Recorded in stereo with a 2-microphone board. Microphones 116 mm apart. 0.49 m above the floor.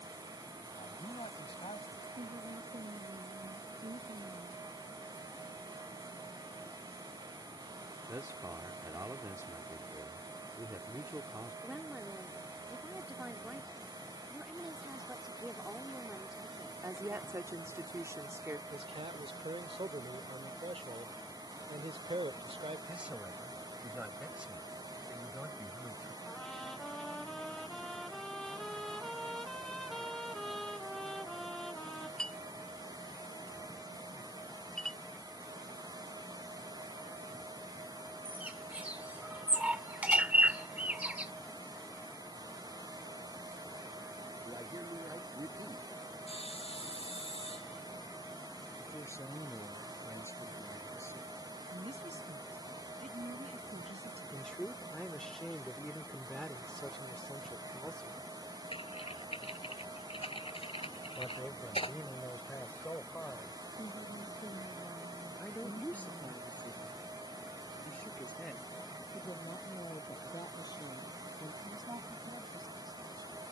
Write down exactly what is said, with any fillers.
Niemand in Schweiz. Thus far, at all events, my good girl, we have mutual confidence. Well, my lord, if I have divined rightly, your eminence has but to give all your money to the king. As yet, such institutions scarce. His cat was purring soberly on the threshold, and his parrot described this, however, did not vex me. It would not be rude. In truth, I am ashamed of even combating such an essential falsehood. What is that? You knows how so hard. I don't use the kind of people. He shook his head. He did not know that that was true.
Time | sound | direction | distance
0.8 | a man speaking | 60° left (ahead or behind) | ?
2.2 | a woman speaking | 70° right (ahead or behind) | ?
8.1 | a man speaking | 25° right (ahead or behind) | ?
11.6 | a woman speaking | 5° right (ahead or behind) | ?
16.8 | a woman speaking | 25° right (ahead or behind) | ?
18.7 | a man speaking | 55° right (ahead or behind) | ?
22.9 | a man speaking | 10° right (ahead or behind) | ?
26.2 | a trumpet | 5° left (ahead or behind) | ?
32.2 | a clink | 5° left (ahead or behind) | ?
38.2 | a bird | 10° right (ahead or behind) | ?
44.5 | a man speaking | 25° right (ahead or behind) | ?
46.3 | sawing | 60° left (ahead or behind) | ?
48.8 | a man speaking | 25° left (ahead or behind) | ?
51.7 | a woman speaking | 70° right (ahead or behind) | ?
54.3 | a man speaking | 5° left (ahead or behind) | ?
58.7 | typing on a keyboard | 55° left (ahead or behind) | ?
61.2 | a man speaking | 15° left (ahead or behind) | ?
63.8 | a woman speaking | 40° left (ahead or behind) | ?
65.3 | a woman speaking | 10° left (ahead or behind) | ?
69.1 | a woman speaking | 35° left (ahead or behind) | ?
71.6 | a woman speaking | 35° right (ahead or behind) | ?